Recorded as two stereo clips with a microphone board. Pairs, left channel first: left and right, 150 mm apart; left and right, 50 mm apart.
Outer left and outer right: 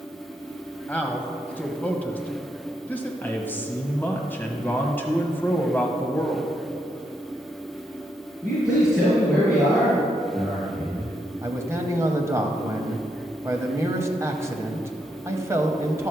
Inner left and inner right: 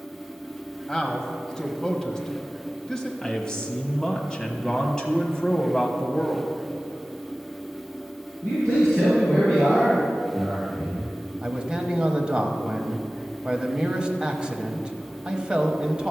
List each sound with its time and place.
0.9 s a man speaking: 10° left (ahead or behind), 1.3 m
3.2 s a man speaking: 15° left (ahead or behind), 1.3 m
8.4 s a man speaking: centre (ahead or behind), 4 m
11.4 s a man speaking: 20° right (ahead or behind), 1.0 m